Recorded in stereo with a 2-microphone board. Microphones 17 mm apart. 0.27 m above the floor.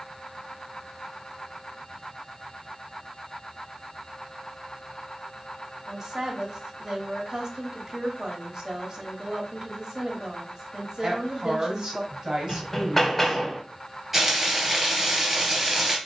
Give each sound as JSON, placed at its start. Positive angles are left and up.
{"t": 5.9, "sound": "a woman speaking", "side_deg": -25, "distance_m": 1.1}
{"t": 11.0, "sound": "a woman speaking", "side_deg": -35, "distance_m": 1.7}
{"t": 12.5, "sound": "hammering", "side_deg": 15, "distance_m": 0.9}
{"t": 14.1, "sound": "frying", "side_deg": -10, "distance_m": 2.0}